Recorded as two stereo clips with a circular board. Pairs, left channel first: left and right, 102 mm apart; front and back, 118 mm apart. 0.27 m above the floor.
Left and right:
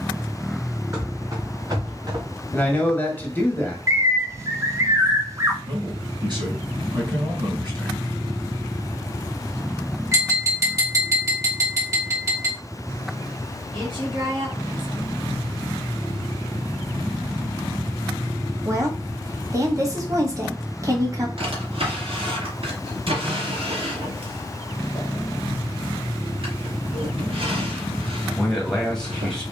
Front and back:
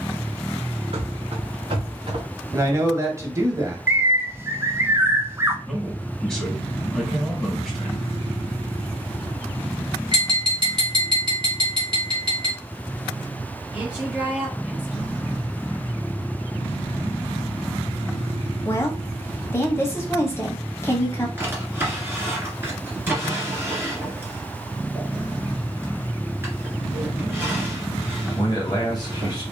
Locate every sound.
0.9 s running footsteps: 150° right, 1.8 m; by 2.2 s 135° right, 1.3 m
2.5 s a man speaking: 145° left, 1.1 m
3.9 s a bird: 125° right, 0.6 m
5.7 s a man speaking: 85° right, 2.5 m
10.1 s tapping: 140° right, 2 m
13.7 s a woman speaking: 100° right, 2.5 m
18.6 s a woman speaking: 55° right, 1.3 m
21.4 s a drawer: 110° right, 2 m
28.4 s a man speaking: 10° left, 1.8 m